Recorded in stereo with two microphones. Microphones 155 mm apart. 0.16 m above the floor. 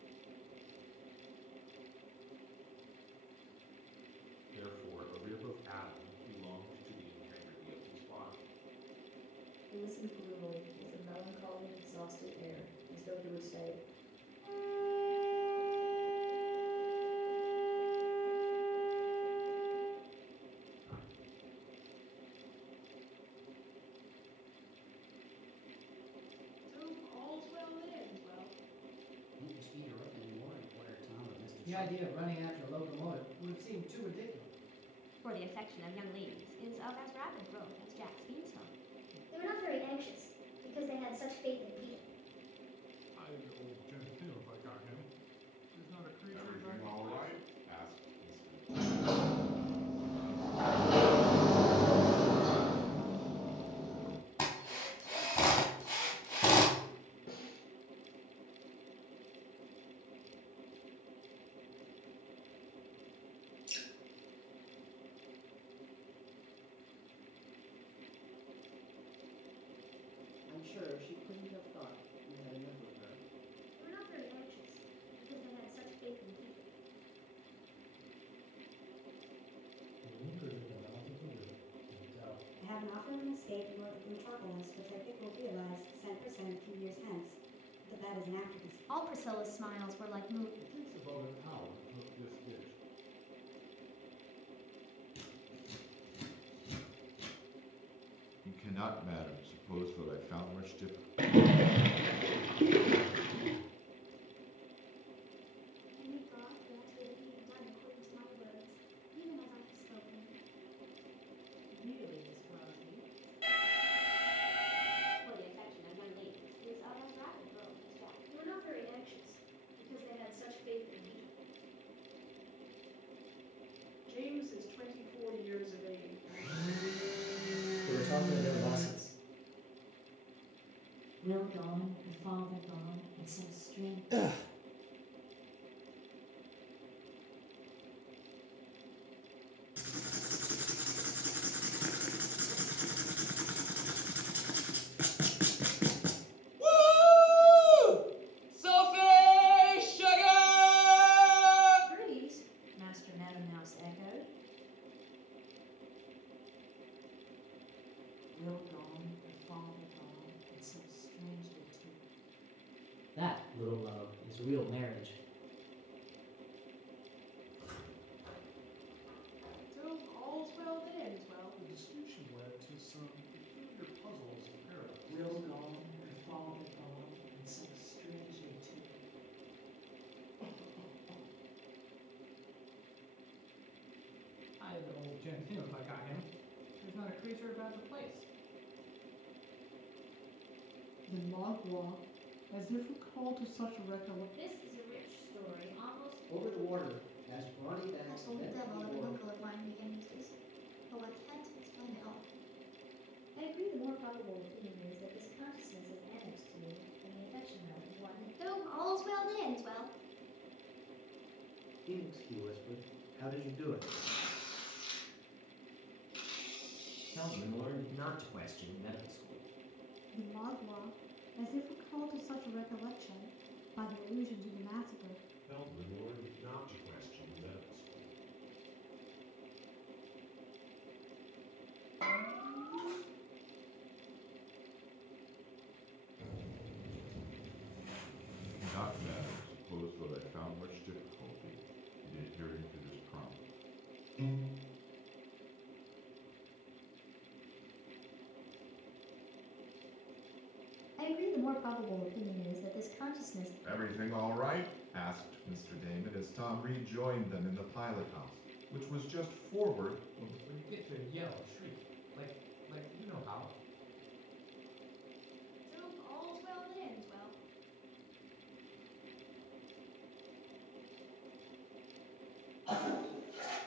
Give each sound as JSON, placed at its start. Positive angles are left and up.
{"t": 4.5, "sound": "a man speaking", "side_deg": -40, "distance_m": 1.4}
{"t": 9.7, "sound": "a woman speaking", "side_deg": -15, "distance_m": 3.0}
{"t": 14.4, "sound": "a violin", "side_deg": -25, "distance_m": 3.0}
{"t": 20.9, "sound": "a whoosh", "side_deg": -30, "distance_m": 0.7}
{"t": 26.7, "sound": "a woman speaking", "side_deg": 5, "distance_m": 2.0}
{"t": 29.4, "sound": "a man speaking", "side_deg": -25, "distance_m": 1.1}
{"t": 31.6, "sound": "a man speaking", "side_deg": -5, "distance_m": 2.0}
{"t": 35.2, "sound": "a woman speaking", "side_deg": 5, "distance_m": 1.0}
{"t": 39.3, "sound": "a woman speaking", "side_deg": -15, "distance_m": 4.0}
{"t": 43.2, "sound": "a man speaking", "side_deg": -5, "distance_m": 1.1}
{"t": 46.3, "sound": "a man speaking", "side_deg": -55, "distance_m": 2.0}
{"t": 48.7, "sound": "a sliding door", "side_deg": 0, "distance_m": 1.0}
{"t": 54.4, "sound": "a drill", "side_deg": 15, "distance_m": 2.0}
{"t": 57.3, "sound": "a snare drum", "side_deg": 80, "distance_m": 1.1}
{"t": 63.7, "sound": "dripping", "side_deg": -30, "distance_m": 1.3}
{"t": 70.5, "sound": "a man speaking", "side_deg": 5, "distance_m": 3.5}
{"t": 73.8, "sound": "a woman speaking", "side_deg": -15, "distance_m": 1.6}
{"t": 80.0, "sound": "a man speaking", "side_deg": 40, "distance_m": 4.0}
{"t": 82.6, "sound": "a woman speaking", "side_deg": 40, "distance_m": 2.0}
{"t": 88.9, "sound": "a woman speaking", "side_deg": 0, "distance_m": 1.0}
{"t": 90.6, "sound": "a man speaking", "side_deg": -40, "distance_m": 1.6}
{"t": 95.2, "sound": "scissors", "side_deg": 35, "distance_m": 1.5}
{"t": 98.5, "sound": "a man speaking", "side_deg": 0, "distance_m": 1.1}
{"t": 101.2, "sound": "a splash", "side_deg": -60, "distance_m": 0.6}
{"t": 106.0, "sound": "a woman speaking", "side_deg": -25, "distance_m": 1.7}
{"t": 111.7, "sound": "a woman speaking", "side_deg": -40, "distance_m": 2.0}
{"t": 113.4, "sound": "an alarm", "side_deg": -40, "distance_m": 1.4}
{"t": 115.2, "sound": "a woman speaking", "side_deg": 30, "distance_m": 1.8}
{"t": 118.3, "sound": "a woman speaking", "side_deg": -50, "distance_m": 2.5}
{"t": 124.1, "sound": "a woman speaking", "side_deg": -5, "distance_m": 2.5}
{"t": 126.3, "sound": "a blender", "side_deg": 0, "distance_m": 2.0}
{"t": 127.9, "sound": "a man speaking", "side_deg": 15, "distance_m": 2.0}
{"t": 131.2, "sound": "a woman speaking", "side_deg": -45, "distance_m": 2.5}
{"t": 134.1, "sound": "a gasp", "side_deg": -25, "distance_m": 0.6}
{"t": 139.8, "sound": "writing", "side_deg": -15, "distance_m": 0.7}
{"t": 146.6, "sound": "a shout", "side_deg": -5, "distance_m": 1.0}
{"t": 151.9, "sound": "a woman speaking", "side_deg": -20, "distance_m": 1.1}
{"t": 158.4, "sound": "a woman speaking", "side_deg": 25, "distance_m": 1.2}
{"t": 163.2, "sound": "a man speaking", "side_deg": -45, "distance_m": 2.0}
{"t": 167.4, "sound": "a cupboard door", "side_deg": -10, "distance_m": 3.0}
{"t": 169.7, "sound": "a woman speaking", "side_deg": -20, "distance_m": 1.2}
{"t": 171.6, "sound": "a man speaking", "side_deg": -30, "distance_m": 1.6}
{"t": 175.1, "sound": "a woman speaking", "side_deg": -10, "distance_m": 2.0}
{"t": 180.4, "sound": "a cough", "side_deg": -5, "distance_m": 3.5}
{"t": 184.6, "sound": "a man speaking", "side_deg": 5, "distance_m": 1.6}
{"t": 191.1, "sound": "a woman speaking", "side_deg": 35, "distance_m": 1.3}
{"t": 194.3, "sound": "a woman speaking", "side_deg": -40, "distance_m": 2.0}
{"t": 196.3, "sound": "a man speaking", "side_deg": 35, "distance_m": 3.0}
{"t": 198.1, "sound": "a woman speaking", "side_deg": 20, "distance_m": 1.5}
{"t": 203.4, "sound": "a woman speaking", "side_deg": -35, "distance_m": 2.5}
{"t": 208.4, "sound": "a woman speaking", "side_deg": 0, "distance_m": 2.0}
{"t": 211.9, "sound": "a man speaking", "side_deg": 5, "distance_m": 1.9}
{"t": 213.8, "sound": "tearing paper", "side_deg": 35, "distance_m": 0.9}
{"t": 217.2, "sound": "a man speaking", "side_deg": 20, "distance_m": 1.1}
{"t": 220.1, "sound": "a woman speaking", "side_deg": 20, "distance_m": 1.2}
{"t": 225.5, "sound": "a man speaking", "side_deg": -45, "distance_m": 2.5}
{"t": 232.0, "sound": "a bell", "side_deg": -45, "distance_m": 3.0}
{"t": 236.2, "sound": "footsteps", "side_deg": -75, "distance_m": 2.5}
{"t": 238.4, "sound": "a man speaking", "side_deg": -15, "distance_m": 1.1}
{"t": 244.2, "sound": "a piano", "side_deg": -60, "distance_m": 2.0}
{"t": 251.0, "sound": "a woman speaking", "side_deg": 20, "distance_m": 1.2}
{"t": 253.6, "sound": "a man speaking", "side_deg": 10, "distance_m": 2.5}
{"t": 260.5, "sound": "a man speaking", "side_deg": -30, "distance_m": 1.2}
{"t": 265.7, "sound": "a woman speaking", "side_deg": -10, "distance_m": 1.4}
{"t": 272.7, "sound": "a toilet flushing", "side_deg": 35, "distance_m": 3.5}